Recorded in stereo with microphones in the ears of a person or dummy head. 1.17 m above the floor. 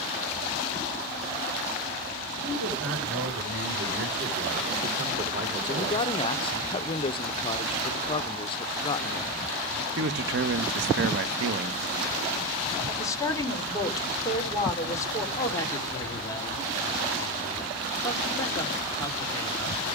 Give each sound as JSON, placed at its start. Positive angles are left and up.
{"t": 2.4, "sound": "a man speaking", "side_deg": -70, "distance_m": 4.5}
{"t": 5.6, "sound": "a man speaking", "side_deg": 25, "distance_m": 0.6}
{"t": 10.0, "sound": "a man speaking", "side_deg": -60, "distance_m": 0.9}
{"t": 12.9, "sound": "a woman speaking", "side_deg": 15, "distance_m": 3.5}
{"t": 15.4, "sound": "a man speaking", "side_deg": 15, "distance_m": 3.5}